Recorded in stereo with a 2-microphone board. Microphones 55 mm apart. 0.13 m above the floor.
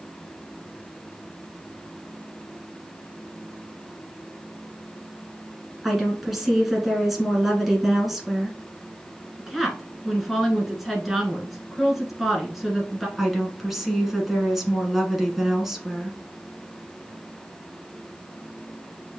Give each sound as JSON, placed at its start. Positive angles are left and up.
{"t": 5.8, "sound": "a woman speaking", "side_deg": -5, "distance_m": 1.4}
{"t": 9.4, "sound": "a woman speaking", "side_deg": 0, "distance_m": 1.3}
{"t": 13.2, "sound": "a woman speaking", "side_deg": -5, "distance_m": 1.1}